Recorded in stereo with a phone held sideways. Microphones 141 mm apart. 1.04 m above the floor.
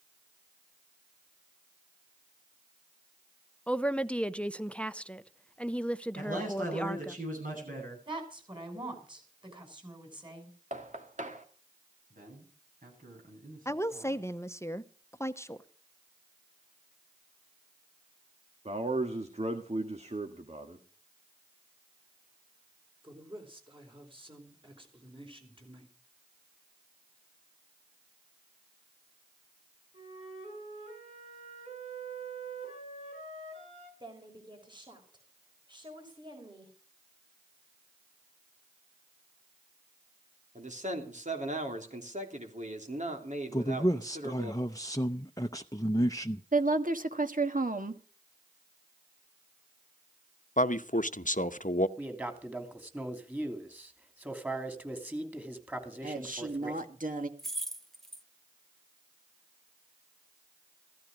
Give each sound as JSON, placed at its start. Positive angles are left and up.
{"t": 3.7, "sound": "a woman speaking", "side_deg": 10, "distance_m": 0.6}
{"t": 6.2, "sound": "a man speaking", "side_deg": -75, "distance_m": 9.5}
{"t": 8.1, "sound": "a woman speaking", "side_deg": -35, "distance_m": 7.0}
{"t": 10.7, "sound": "knocking", "side_deg": -60, "distance_m": 2.0}
{"t": 12.1, "sound": "a man speaking", "side_deg": -85, "distance_m": 7.0}
{"t": 13.7, "sound": "a woman speaking", "side_deg": 20, "distance_m": 0.8}
{"t": 18.6, "sound": "a man speaking", "side_deg": -50, "distance_m": 1.5}
{"t": 23.0, "sound": "a man speaking", "side_deg": -40, "distance_m": 4.5}
{"t": 29.9, "sound": "a flute", "side_deg": -60, "distance_m": 7.5}
{"t": 34.0, "sound": "a woman speaking", "side_deg": -35, "distance_m": 4.5}
{"t": 40.5, "sound": "a man speaking", "side_deg": -60, "distance_m": 3.0}
{"t": 43.5, "sound": "a man speaking", "side_deg": 25, "distance_m": 0.5}
{"t": 46.5, "sound": "a woman speaking", "side_deg": -75, "distance_m": 1.4}
{"t": 50.6, "sound": "a man speaking", "side_deg": 65, "distance_m": 0.8}
{"t": 52.0, "sound": "a man speaking", "side_deg": -10, "distance_m": 3.0}
{"t": 56.0, "sound": "a man speaking", "side_deg": -75, "distance_m": 2.0}
{"t": 57.4, "sound": "keys jangling", "side_deg": 0, "distance_m": 1.0}